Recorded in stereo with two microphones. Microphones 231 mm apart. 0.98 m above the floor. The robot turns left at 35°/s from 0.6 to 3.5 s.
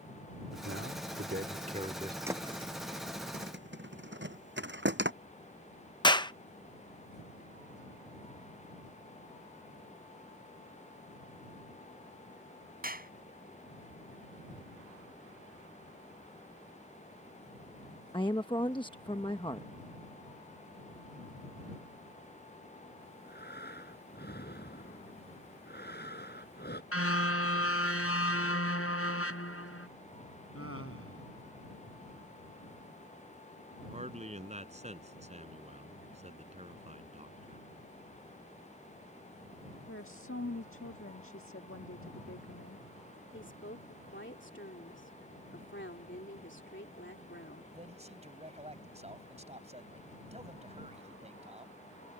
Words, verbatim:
The dead carriages. I am a Frondist from my heart. Hardly in that sense, Samuel, said the terrified doctor. There are so many children, she said one day to the bakerman. He spoke with quiet sternness, a frown bending his straight black brow. Then he seemed to recollect himself and stopped suddenly. Tell them to hurry, he begged Tom.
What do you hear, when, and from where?
0.5 s a man speaking: 105° right; by 2.2 s 160° right
2.3 s a thud: 10° right (ahead or behind); by 5.1 s 55° right (ahead or behind)
6.0 s a clap: 20° left (ahead or behind)
12.8 s a clap: 40° right (ahead or behind)
18.1 s a woman speaking: 20° left (ahead or behind)
23.0 s breathing: 50° left (ahead or behind)
26.9 s a car horn: 80° left
30.6 s laughter: 80° left
33.8 s a man speaking: 30° right (ahead or behind)
39.9 s a woman speaking: 70° left (ahead or behind)
43.3 s a woman speaking: 60° left (ahead or behind)
47.7 s a man speaking: 30° right (ahead or behind)